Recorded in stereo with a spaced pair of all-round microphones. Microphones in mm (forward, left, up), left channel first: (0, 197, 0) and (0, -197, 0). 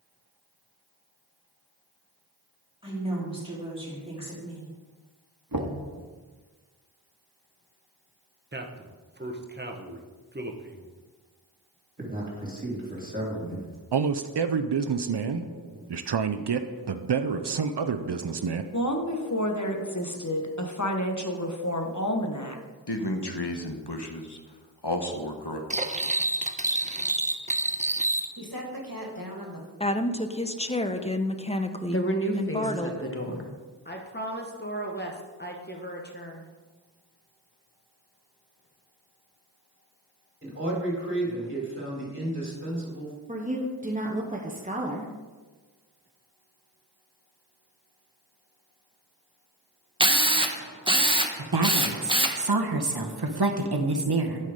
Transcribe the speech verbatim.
I know Mister Rosier thinks of me. Captain, First Cavalry, Philippine. Did not receive for several minutes. Almost every businessman is trying to get the better of some other businessman. Long before there existed a financial reform almanac, even trees and bushes also were growing. He set the cat down on the... Adam took his chair again mechanically. There were new faces Bartle at the door. I promised Dora West I'd give her a turn. In Audrey Craven, he had found the indispensable... For you do not look like a scholar. Valerie saw herself reflected in this mirror.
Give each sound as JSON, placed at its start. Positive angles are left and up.
{"t": 2.8, "sound": "a woman speaking", "side_deg": -15, "distance_m": 3.5}
{"t": 5.5, "sound": "knocking", "side_deg": -55, "distance_m": 1.3}
{"t": 8.5, "sound": "a man speaking", "side_deg": -25, "distance_m": 1.0}
{"t": 12.0, "sound": "a man speaking", "side_deg": -20, "distance_m": 3.0}
{"t": 13.9, "sound": "a man speaking", "side_deg": -90, "distance_m": 0.5}
{"t": 18.7, "sound": "a woman speaking", "side_deg": 45, "distance_m": 1.1}
{"t": 22.9, "sound": "a man speaking", "side_deg": 80, "distance_m": 1.1}
{"t": 25.7, "sound": "cutlery clinking", "side_deg": -20, "distance_m": 0.5}
{"t": 28.4, "sound": "a woman speaking", "side_deg": -55, "distance_m": 1.9}
{"t": 29.8, "sound": "a woman speaking", "side_deg": 15, "distance_m": 0.5}
{"t": 31.9, "sound": "a woman speaking", "side_deg": 30, "distance_m": 1.2}
{"t": 33.9, "sound": "a woman speaking", "side_deg": 25, "distance_m": 1.0}
{"t": 40.4, "sound": "a man speaking", "side_deg": -30, "distance_m": 3.5}
{"t": 43.3, "sound": "a woman speaking", "side_deg": -20, "distance_m": 0.8}
{"t": 50.0, "sound": "a drill", "side_deg": -10, "distance_m": 0.8}
{"t": 51.4, "sound": "a woman speaking", "side_deg": -70, "distance_m": 0.8}